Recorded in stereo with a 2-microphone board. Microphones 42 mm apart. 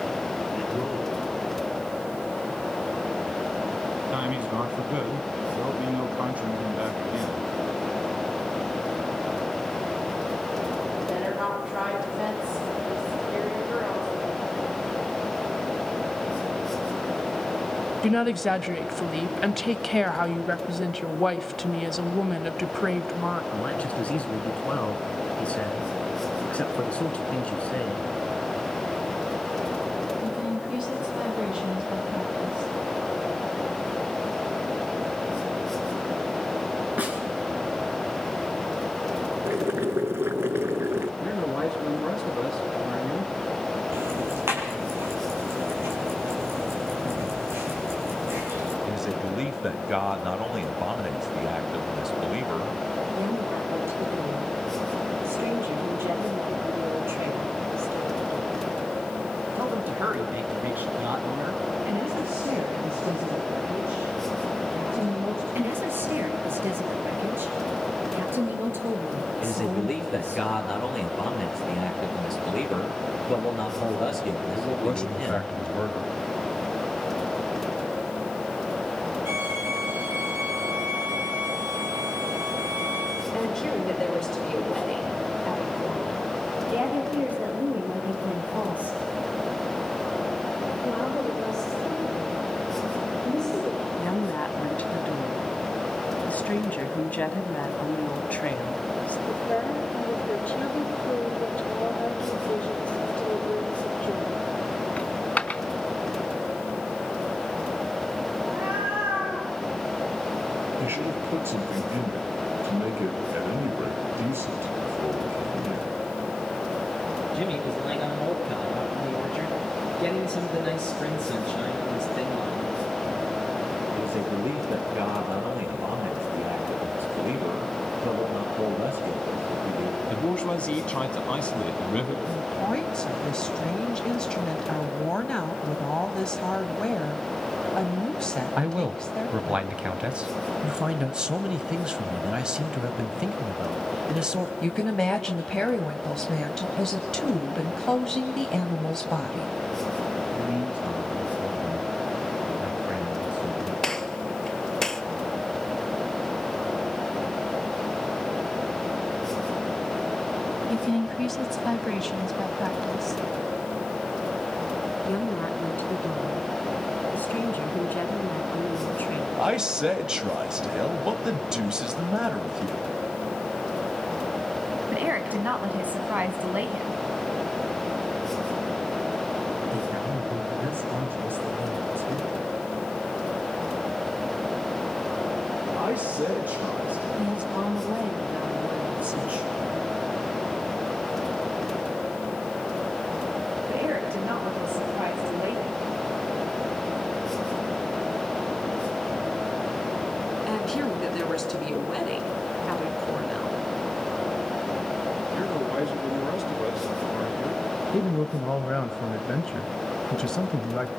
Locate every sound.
0.5 s a man speaking: 5° right (ahead or behind), 9 m
4.1 s a man speaking: 35° right (ahead or behind), 1.6 m
11.1 s a woman speaking: 20° right (ahead or behind), 10 m
18.0 s a woman speaking: 5° left (ahead or behind), 0.9 m
23.5 s a man speaking: 30° left (ahead or behind), 2.5 m
30.2 s a woman speaking: 20° right (ahead or behind), 9 m
37.0 s a snare drum: 40° right (ahead or behind), 3 m
39.5 s boiling: 75° right (ahead or behind), 0.9 m
41.2 s a man speaking: centre (ahead or behind), 3.5 m
43.9 s ticking: 75° right (ahead or behind), 5.5 m
48.8 s a man speaking: 10° right (ahead or behind), 1.1 m
53.1 s a woman speaking: 75° right (ahead or behind), 5.5 m
59.5 s a man speaking: 50° right (ahead or behind), 2.5 m
61.9 s a woman speaking: 70° right (ahead or behind), 6 m
65.5 s a woman speaking: 60° right (ahead or behind), 4 m
69.4 s a man speaking: 5° left (ahead or behind), 3.5 m
74.5 s a man speaking: 20° left (ahead or behind), 1.4 m
79.2 s a violin: 70° right (ahead or behind), 4.5 m
83.3 s a woman speaking: 5° left (ahead or behind), 7 m
86.7 s a woman speaking: 40° right (ahead or behind), 7 m
90.8 s a woman speaking: 10° left (ahead or behind), 5.5 m
94.0 s a woman speaking: 35° left (ahead or behind), 1.7 m
99.3 s a woman speaking: 30° left (ahead or behind), 5.5 m
105.0 s a dropped coin: 35° left (ahead or behind), 0.9 m
108.4 s a cat meowing: 65° right (ahead or behind), 7.5 m
110.8 s a man speaking: 75° right (ahead or behind), 4.5 m
117.3 s a man speaking: 5° left (ahead or behind), 4.5 m
123.9 s a man speaking: 60° right (ahead or behind), 4.5 m
130.1 s a man speaking: 30° left (ahead or behind), 2 m
132.3 s a woman speaking: 20° left (ahead or behind), 1.0 m
138.6 s a man speaking: 30° right (ahead or behind), 1.1 m
140.6 s a man speaking: 20° right (ahead or behind), 1.0 m
144.6 s a woman speaking: 10° left (ahead or behind), 1.7 m
150.3 s a man speaking: 30° right (ahead or behind), 3 m
153.8 s a gunshot: 15° left (ahead or behind), 0.8 m
160.7 s a woman speaking: 5° left (ahead or behind), 1.5 m
165.1 s a woman speaking: 45° left (ahead or behind), 2 m
169.4 s a man speaking: 20° right (ahead or behind), 1.3 m
174.9 s a woman speaking: 40° right (ahead or behind), 1.8 m
179.7 s a man speaking: 55° right (ahead or behind), 3.5 m
185.7 s a man speaking: 50° right (ahead or behind), 8.5 m
187.2 s a woman speaking: 40° right (ahead or behind), 4.5 m
193.7 s a woman speaking: 75° right (ahead or behind), 6 m
200.5 s a woman speaking: 5° left (ahead or behind), 2.5 m
205.3 s a man speaking: 5° right (ahead or behind), 4 m
207.9 s a man speaking: 15° left (ahead or behind), 1.0 m